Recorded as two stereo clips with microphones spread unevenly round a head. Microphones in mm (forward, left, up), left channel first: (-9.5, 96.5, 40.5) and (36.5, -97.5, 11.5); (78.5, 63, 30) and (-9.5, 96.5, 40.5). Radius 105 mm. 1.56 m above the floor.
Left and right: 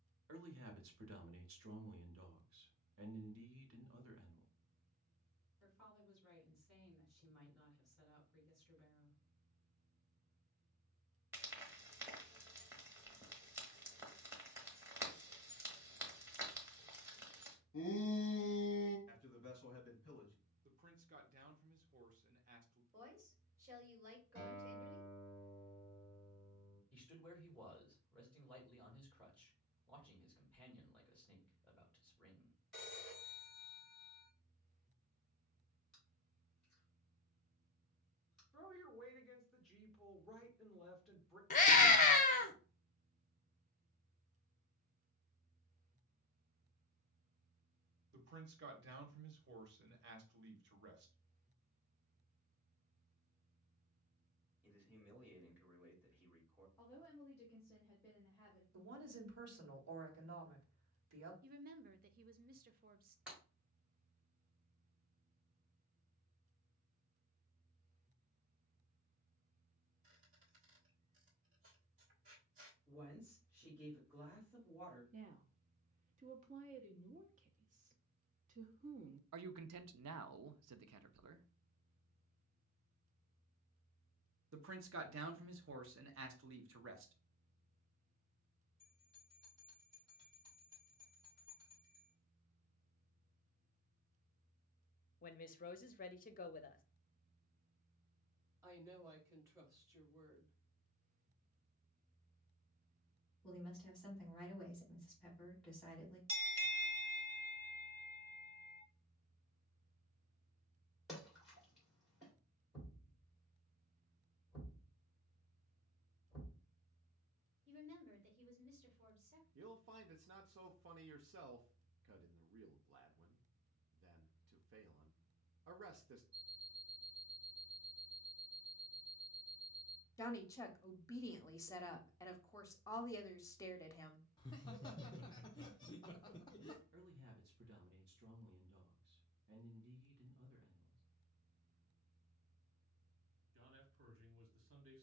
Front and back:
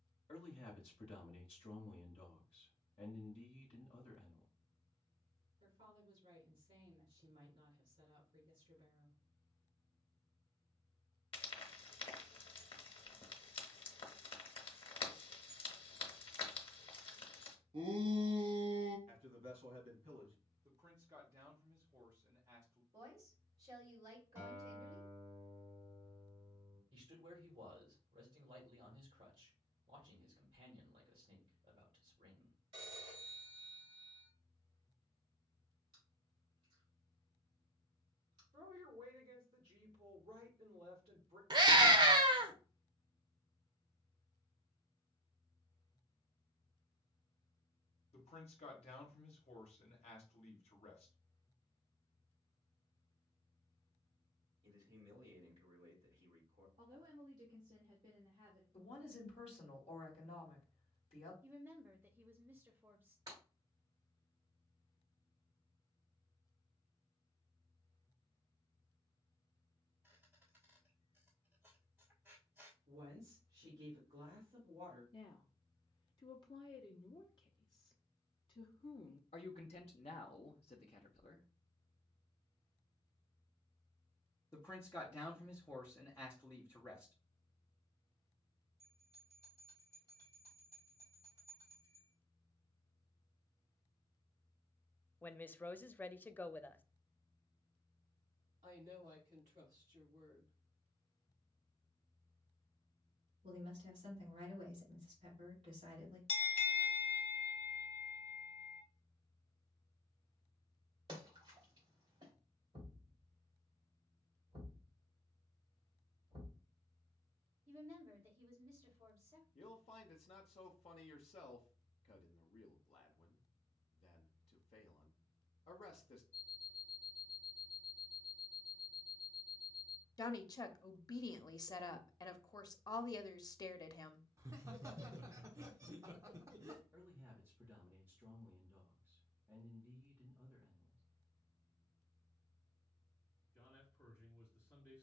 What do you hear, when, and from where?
0.3 s a man speaking: 65° right, 1.1 m
5.6 s a woman speaking: 165° right, 3 m
11.3 s frying: 5° left, 0.9 m
17.7 s a shout: 135° left, 0.9 m
19.1 s a man speaking: 170° left, 2 m
20.6 s a man speaking: 130° right, 0.7 m
22.9 s a woman speaking: 155° right, 1.9 m
24.4 s a guitar: 140° right, 2 m
26.9 s a man speaking: 175° right, 1.6 m
32.7 s a phone ringing: 170° right, 2.5 m
35.9 s chewing: 170° right, 3 m
38.5 s a woman speaking: 170° right, 1.3 m
41.5 s a scream: 145° left, 0.6 m
48.1 s a man speaking: 40° right, 1.0 m
54.6 s a man speaking: 160° right, 1.7 m
56.8 s a woman speaking: straight behind, 1.2 m
58.7 s a woman speaking: 80° right, 1.1 m
61.4 s a woman speaking: 125° right, 0.5 m
63.3 s breaking glass: 170° right, 1.9 m
70.0 s a squeak: 130° right, 1.5 m
72.9 s a woman speaking: 160° right, 1.7 m
75.1 s a woman speaking: 30° right, 0.6 m
79.3 s a man speaking: 70° right, 0.5 m
84.5 s a man speaking: 100° right, 0.7 m
88.8 s a bell: 150° right, 2 m
95.2 s a woman speaking: 50° left, 0.5 m
98.6 s a woman speaking: 155° right, 1.5 m
103.4 s a woman speaking: 170° right, 2.5 m
106.3 s a bell: 15° right, 0.9 m
111.1 s a splash: 170° right, 2.5 m
112.7 s a thud: 175° right, 2.0 m
117.7 s a woman speaking: 140° right, 1.4 m
119.5 s a man speaking: 50° right, 0.5 m
126.3 s an alarm clock: 140° right, 0.9 m
130.2 s a woman speaking: 30° left, 0.7 m
134.4 s laughter: 145° left, 0.5 m
136.9 s a man speaking: 125° right, 0.9 m
143.5 s a man speaking: 90° right, 1.4 m